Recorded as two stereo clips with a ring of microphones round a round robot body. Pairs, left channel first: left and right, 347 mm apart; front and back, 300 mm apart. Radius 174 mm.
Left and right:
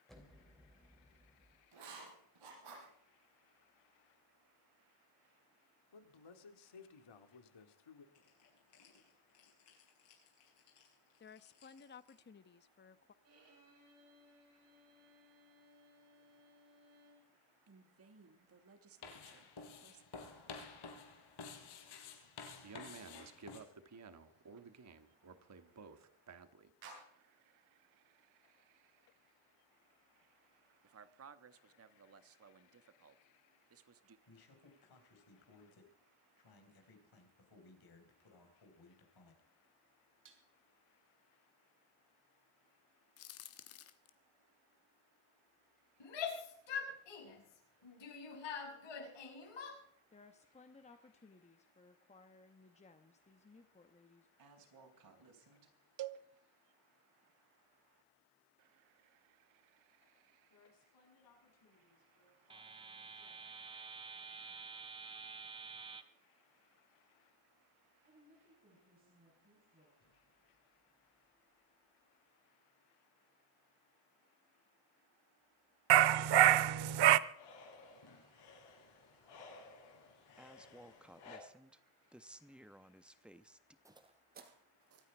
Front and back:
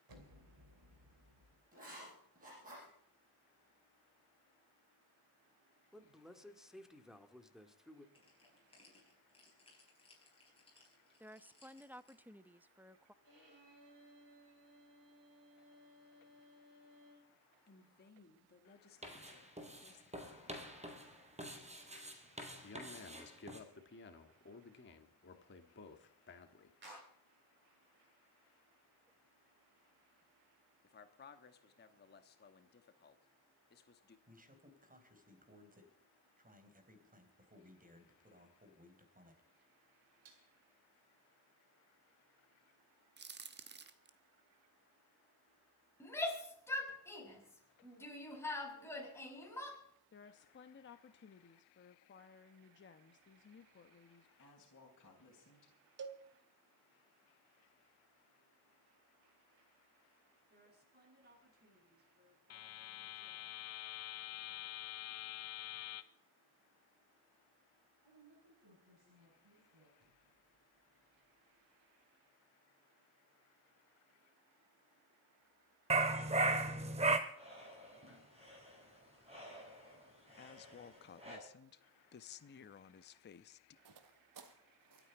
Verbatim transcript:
What blessed safety valve was this through which... There are splendid opportunities for... In vain, the legislature was... The young man must give up the piano or the game, or play both badly. If our progress was nevertheless slow and difficult, this was due... We shuffled consciously towards it, trying every plank before we dared to put our whole weight upon it. Mister Penis, do you have good aim? There are splendid opportunities for acquiring the gems these Newport ladies... As Walcott listened. There are splendid opportunities for acquiring the gems. As Walcott listened, the sneer on his face deepened.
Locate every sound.
0.1 s an explosion: straight behind, 3 m
1.7 s writing: 110° right, 6.5 m
5.9 s a man speaking: 90° left, 1.8 m
8.2 s crushing: 70° left, 7 m
11.2 s a woman speaking: 100° left, 0.6 m
13.2 s a violin: 140° right, 8.5 m
17.7 s a woman speaking: 50° right, 1.5 m
19.0 s writing: 110° left, 3 m
22.6 s a man speaking: 55° right, 1.5 m
26.8 s a clap: 120° right, 8.5 m
30.8 s a man speaking: 50° right, 1.1 m
34.3 s a man speaking: 115° left, 4 m
40.2 s dishes clattering: 150° right, 2.5 m
43.2 s a crack: 130° left, 1.2 m
46.0 s a shout: 80° left, 5.5 m
50.1 s a woman speaking: 30° left, 0.8 m
54.4 s a woman speaking: 60° right, 4 m
56.0 s a cowbell: 125° right, 0.7 m
60.5 s a woman speaking: 120° left, 6 m
62.5 s a buzzer: 20° right, 0.7 m
68.0 s a woman speaking: 155° right, 5.5 m
70.0 s an explosion: 140° left, 4.5 m
75.9 s a dog barking: 110° right, 0.7 m
77.3 s breathing: 110° left, 7.5 m
80.4 s a woman speaking: 5° right, 0.6 m
83.8 s footsteps: 170° right, 1.4 m; by 85.0 s 135° right, 1.9 m